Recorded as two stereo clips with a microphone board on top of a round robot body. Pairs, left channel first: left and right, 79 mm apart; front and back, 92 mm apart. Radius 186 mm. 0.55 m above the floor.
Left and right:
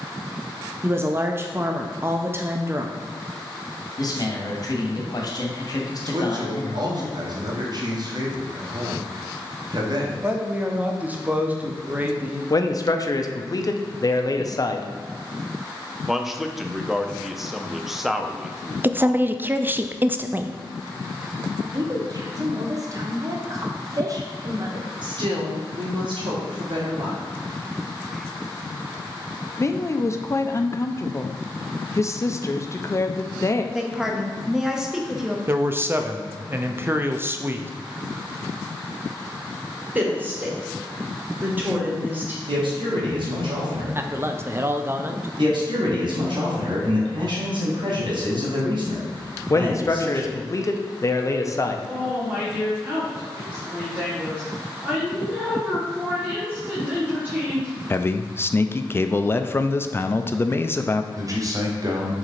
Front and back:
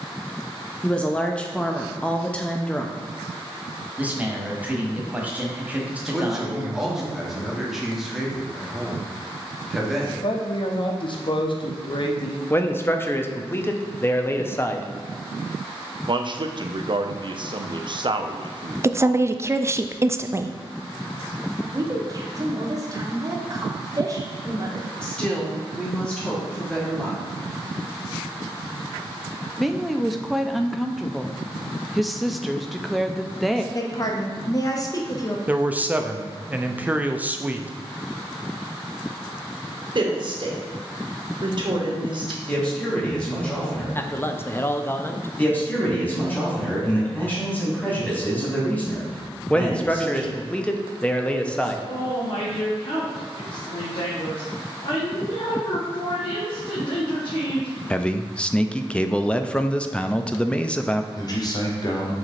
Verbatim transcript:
He was a large farmer, all the time drunk. This manner of treating a question attributes to God. Butzel also has another cheese favorite at home, peve. But we are not disposed to parade the... When the structure is completed, they are laid aside. Von Schlichten regarded the assemblage sourly. Get somebody to cure the sheep instantly. Have we been guessing all this time by a codfish? He muttered. Still, we must hope for better luck. Bingley was quite uncomfortable. His sisters declared that they... Beg your pardon. May I speak with you? There were seven, an imperial suite. Fiddlestick, retorted Miss T. The obscurity is much oftener. After lunch, they had all gone out. The obscurity is much oftener in the passions and prejudices of the reasoner. When the structure is completed, they are laid aside. Oh, my dear Count, exclaimed Dangloss, I never for an instant entertained... Heavy, snaky cable led from this panel to the maze of app. And she sank down.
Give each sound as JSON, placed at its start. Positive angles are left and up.
{"t": 0.8, "sound": "a woman speaking", "azimuth_deg": -70, "distance_m": 0.9}
{"t": 4.0, "sound": "a man speaking", "azimuth_deg": 110, "distance_m": 1.9}
{"t": 6.0, "sound": "a man speaking", "azimuth_deg": -95, "distance_m": 2.0}
{"t": 10.2, "sound": "a man speaking", "azimuth_deg": -20, "distance_m": 1.3}
{"t": 12.5, "sound": "a man speaking", "azimuth_deg": 60, "distance_m": 0.9}
{"t": 16.1, "sound": "a man speaking", "azimuth_deg": -175, "distance_m": 0.9}
{"t": 18.8, "sound": "a woman speaking", "azimuth_deg": -140, "distance_m": 0.7}
{"t": 21.6, "sound": "a woman speaking", "azimuth_deg": -130, "distance_m": 1.7}
{"t": 25.0, "sound": "a woman speaking", "azimuth_deg": -80, "distance_m": 3.0}
{"t": 29.6, "sound": "a woman speaking", "azimuth_deg": 90, "distance_m": 0.7}
{"t": 33.7, "sound": "a woman speaking", "azimuth_deg": -10, "distance_m": 1.4}
{"t": 35.5, "sound": "a man speaking", "azimuth_deg": -120, "distance_m": 0.8}
{"t": 40.0, "sound": "a woman speaking", "azimuth_deg": -155, "distance_m": 2.5}
{"t": 42.5, "sound": "a man speaking", "azimuth_deg": -80, "distance_m": 3.0}
{"t": 44.0, "sound": "a man speaking", "azimuth_deg": -50, "distance_m": 0.8}
{"t": 45.4, "sound": "a man speaking", "azimuth_deg": -70, "distance_m": 3.5}
{"t": 49.5, "sound": "a man speaking", "azimuth_deg": 70, "distance_m": 1.0}
{"t": 51.9, "sound": "a woman speaking", "azimuth_deg": -20, "distance_m": 2.5}
{"t": 57.9, "sound": "a man speaking", "azimuth_deg": 65, "distance_m": 0.6}
{"t": 61.1, "sound": "a man speaking", "azimuth_deg": -45, "distance_m": 1.8}